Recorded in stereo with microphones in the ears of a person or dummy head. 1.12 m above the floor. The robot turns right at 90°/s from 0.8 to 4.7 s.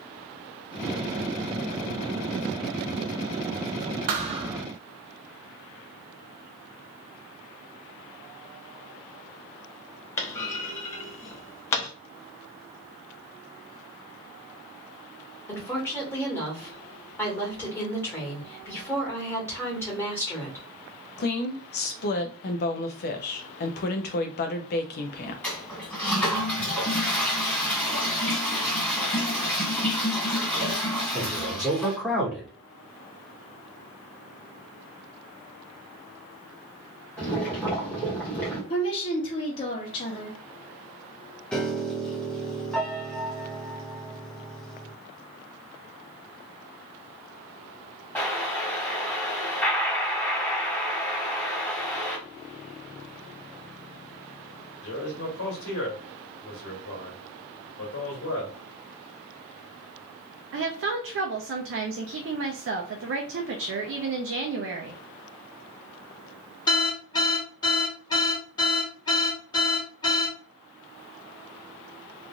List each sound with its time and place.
4.1 s a thud: 70° right, 0.6 m; by 4.7 s 20° right, 0.6 m
10.2 s a clunk: 15° left (ahead or behind), 0.7 m
15.5 s a woman speaking: 15° left (ahead or behind), 1.5 m
21.2 s a woman speaking: 50° left (ahead or behind), 0.5 m
25.4 s a toilet flushing: 15° left (ahead or behind), 2.0 m
31.1 s a man speaking: 5° left (ahead or behind), 1.7 m
37.2 s boiling: 10° left (ahead or behind), 1.3 m
38.7 s a woman speaking: 30° left (ahead or behind), 0.7 m
41.5 s a piano: 10° left (ahead or behind), 0.6 m
48.1 s an explosion: 15° left (ahead or behind), 1.9 m
54.8 s a man speaking: 70° left (ahead or behind), 1.7 m
60.5 s a woman speaking: 55° right (ahead or behind), 0.5 m
66.7 s an alarm: 20° left (ahead or behind), 1.1 m